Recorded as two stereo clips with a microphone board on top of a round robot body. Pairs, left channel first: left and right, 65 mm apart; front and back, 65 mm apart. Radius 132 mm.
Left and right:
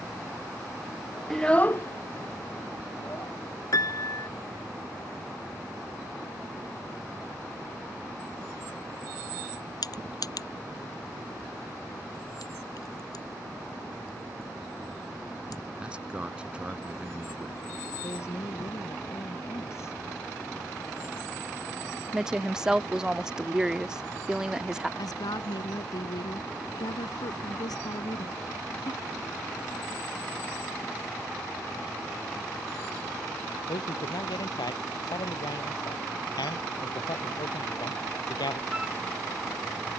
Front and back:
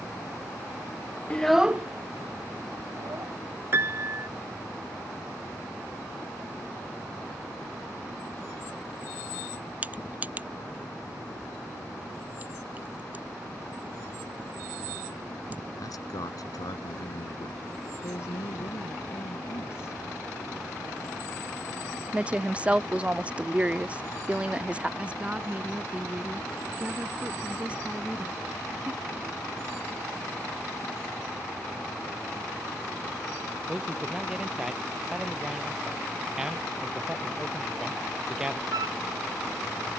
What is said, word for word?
Hello? That's got to drive me really. There's no way playing this. Mitya himself was almost delirious, feeling that his house. As God may love thee, Rita, gather fruit from this thy Rita. Nathan could not get inside, sat on the ground outside, and, as the hut was open to them, to gather.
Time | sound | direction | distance
1.3 | a child speaking | 5° left | ?
3.7 | a piano | 125° left | ?
9.8 | crushing | 115° left | ?
15.8 | a man speaking | 15° right | ?
18.0 | a woman speaking | 45° left | ?
22.1 | a woman speaking | 150° right | ?
25.0 | a woman speaking | 105° left | ?
33.7 | a man speaking | 100° left | ?
38.7 | a flute | 165° right | ?